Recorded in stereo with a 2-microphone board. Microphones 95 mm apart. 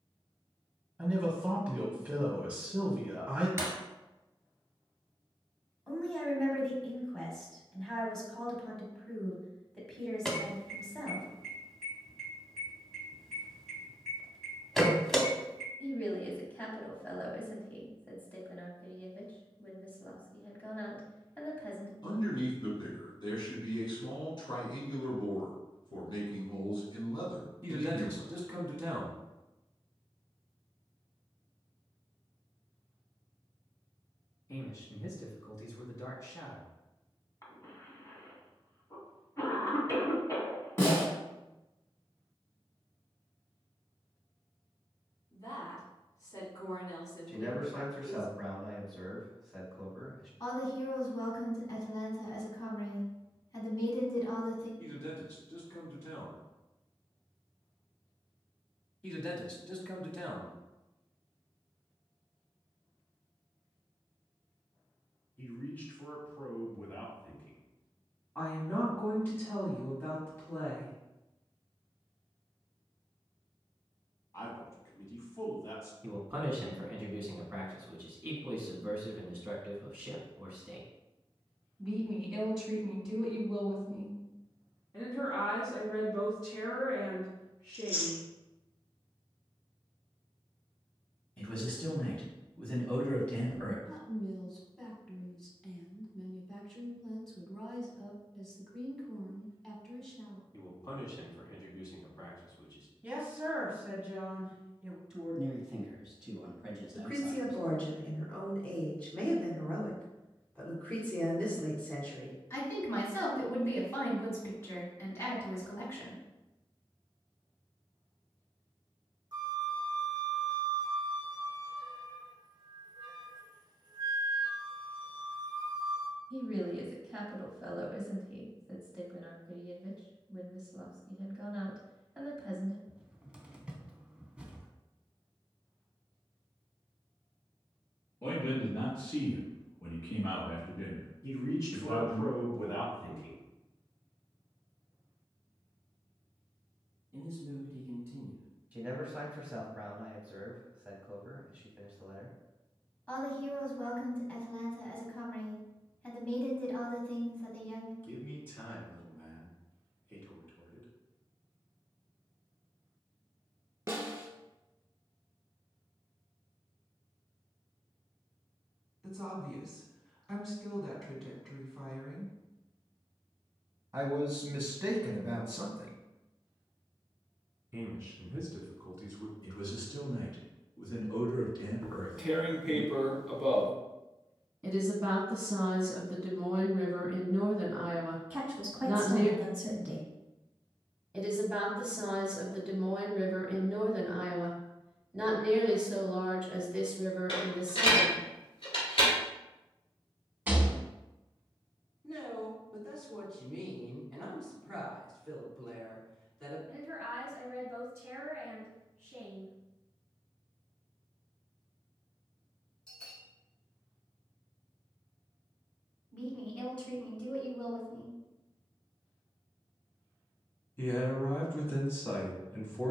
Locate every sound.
1.0 s a man speaking: 15° right (ahead or behind), 1.2 m
3.6 s breaking glass: 25° right (ahead or behind), 1.2 m
5.9 s a woman speaking: 5° left (ahead or behind), 1.2 m
10.2 s an alarm: 5° left (ahead or behind), 0.8 m
15.8 s a woman speaking: 20° left (ahead or behind), 1.0 m
22.0 s a man speaking: 55° left (ahead or behind), 1.7 m
27.6 s a man speaking: 20° right (ahead or behind), 1.1 m
34.5 s a man speaking: 35° left (ahead or behind), 1.6 m
37.4 s a cough: 35° left (ahead or behind), 1.6 m
40.8 s a snare drum: 25° left (ahead or behind), 1.7 m
45.3 s a woman speaking: 40° left (ahead or behind), 1.6 m
47.3 s a man speaking: centre (ahead or behind), 1.8 m
50.4 s a woman speaking: 40° left (ahead or behind), 1.4 m
54.8 s a man speaking: 35° left (ahead or behind), 2.0 m
59.0 s a man speaking: 10° left (ahead or behind), 1.0 m
65.4 s a man speaking: 20° left (ahead or behind), 1.0 m
68.3 s a woman speaking: 25° left (ahead or behind), 1.2 m
74.3 s a man speaking: 35° left (ahead or behind), 1.2 m
76.0 s a man speaking: 20° right (ahead or behind), 1.5 m
81.8 s a woman speaking: 5° right (ahead or behind), 1.9 m
84.9 s a woman speaking: 45° left (ahead or behind), 1.3 m
87.7 s chewing: 80° left, 0.7 m
91.4 s a man speaking: 15° left (ahead or behind), 1.1 m
93.8 s a woman speaking: 5° left (ahead or behind), 1.2 m
100.5 s a man speaking: 40° left (ahead or behind), 1.3 m
103.0 s a woman speaking: 20° right (ahead or behind), 1.2 m
105.1 s a man speaking: 10° right (ahead or behind), 1.5 m
106.9 s a woman speaking: 15° left (ahead or behind), 1.7 m
112.5 s a woman speaking: 25° left (ahead or behind), 1.9 m
119.3 s a flute: 50° right (ahead or behind), 0.5 m
126.3 s a woman speaking: 5° right (ahead or behind), 1.6 m
132.9 s a cupboard door: 10° right (ahead or behind), 0.6 m
138.2 s a man speaking: 35° left (ahead or behind), 1.7 m
141.2 s a man speaking: 40° left (ahead or behind), 2.0 m
147.1 s a man speaking: 20° right (ahead or behind), 1.8 m
148.7 s a man speaking: 15° right (ahead or behind), 1.0 m
153.1 s a woman speaking: 15° left (ahead or behind), 1.1 m
158.0 s a man speaking: 25° left (ahead or behind), 1.7 m
163.9 s a snare drum: 30° right (ahead or behind), 0.8 m
169.0 s a woman speaking: centre (ahead or behind), 1.9 m
173.9 s a man speaking: 25° right (ahead or behind), 1.0 m
177.7 s a man speaking: 25° right (ahead or behind), 1.5 m
179.4 s a man speaking: 50° left (ahead or behind), 1.6 m
181.8 s tearing paper: 5° right (ahead or behind), 1.0 m
184.6 s a woman speaking: 25° right (ahead or behind), 1.4 m
188.3 s a woman speaking: 15° right (ahead or behind), 1.2 m
191.1 s a woman speaking: 10° right (ahead or behind), 1.0 m
197.3 s a dropped coin: 75° left (ahead or behind), 1.6 m
200.5 s a rattle: 20° right (ahead or behind), 0.6 m
202.0 s a woman speaking: 5° left (ahead or behind), 1.5 m
206.7 s a woman speaking: 25° right (ahead or behind), 1.8 m
212.9 s a bell: 10° left (ahead or behind), 1.2 m
216.1 s a woman speaking: 10° left (ahead or behind), 2.0 m
220.8 s a man speaking: 25° left (ahead or behind), 1.0 m